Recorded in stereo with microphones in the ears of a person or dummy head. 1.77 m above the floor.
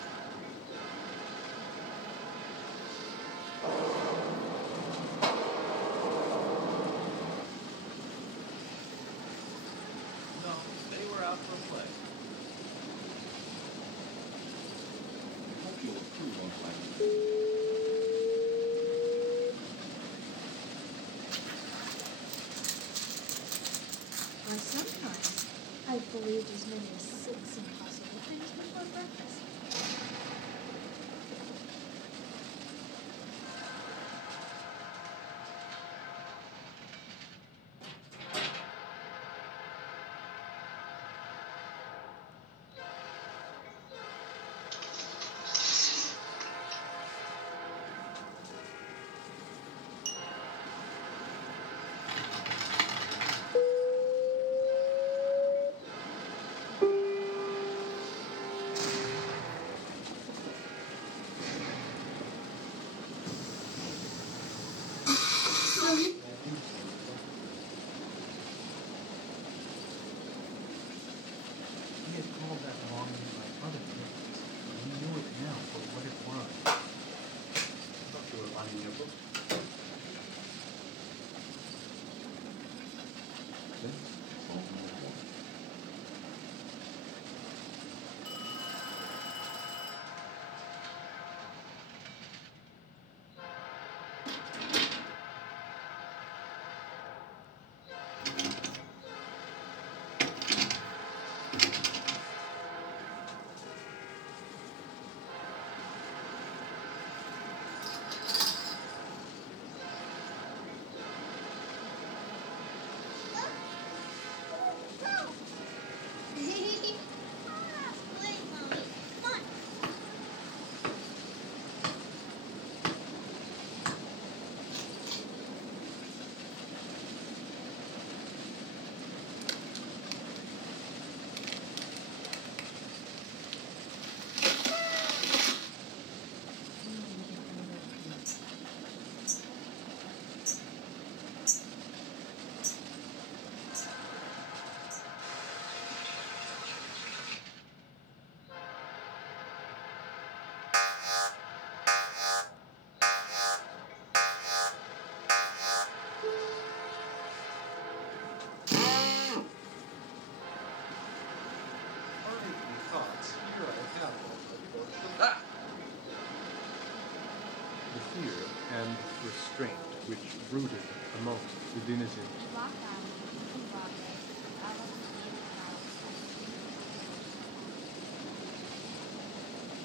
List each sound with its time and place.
3.6 s a gunshot: 40° right (ahead or behind), 4.5 m
10.4 s a man speaking: 40° right (ahead or behind), 1.0 m
15.5 s a man speaking: 45° right (ahead or behind), 2 m
17.0 s an alarm: 35° left (ahead or behind), 0.6 m
21.3 s a zipper: 75° right (ahead or behind), 1.3 m
24.4 s a woman speaking: 70° right (ahead or behind), 1.4 m
29.7 s an explosion: 50° right (ahead or behind), 1.1 m
37.8 s a rattle: 50° right (ahead or behind), 4.5 m
44.7 s tearing paper: 55° right (ahead or behind), 6 m
50.0 s a clink: 65° right (ahead or behind), 2 m
52.1 s typing on a keyboard: 30° right (ahead or behind), 1.3 m
53.5 s an alarm: 35° left (ahead or behind), 0.7 m
56.8 s a piano: 10° right (ahead or behind), 0.7 m
58.7 s an explosion: 60° right (ahead or behind), 1.1 m
63.3 s singing: 10° left (ahead or behind), 1.1 m
66.2 s a man speaking: 25° right (ahead or behind), 1.7 m
72.0 s a man speaking: 15° right (ahead or behind), 1.1 m
76.7 s a clap: 15° right (ahead or behind), 4 m
78.0 s a man speaking: 60° right (ahead or behind), 5 m
79.3 s a door slam: 50° right (ahead or behind), 1.8 m
83.8 s a man speaking: 50° right (ahead or behind), 0.9 m
88.2 s a phone ringing: 50° right (ahead or behind), 1.8 m
94.2 s a rattle: 65° right (ahead or behind), 2.5 m
98.2 s a rattle: 50° right (ahead or behind), 1.5 m
107.8 s cutlery clinking: 50° right (ahead or behind), 2 m
113.3 s a child speaking: 50° right (ahead or behind), 1.4 m
118.7 s chopping: 40° right (ahead or behind), 3 m
124.7 s a camera shutter: 30° right (ahead or behind), 2.5 m
129.4 s a crack: 50° right (ahead or behind), 1.4 m
134.7 s a cat meowing: 20° right (ahead or behind), 1.9 m
136.7 s a woman speaking: 20° right (ahead or behind), 1.7 m
138.2 s hammering: 10° right (ahead or behind), 3 m
145.2 s a running tap: 25° right (ahead or behind), 3.5 m
150.7 s an alarm: 60° right (ahead or behind), 1.6 m
156.2 s a piano: 40° right (ahead or behind), 1.5 m
158.7 s a drill: 65° right (ahead or behind), 1.3 m
162.2 s a man speaking: 60° right (ahead or behind), 1.5 m
165.2 s a shout: 60° right (ahead or behind), 0.7 m
167.9 s a man speaking: 5° right (ahead or behind), 0.6 m
172.4 s a woman speaking: 30° right (ahead or behind), 1.6 m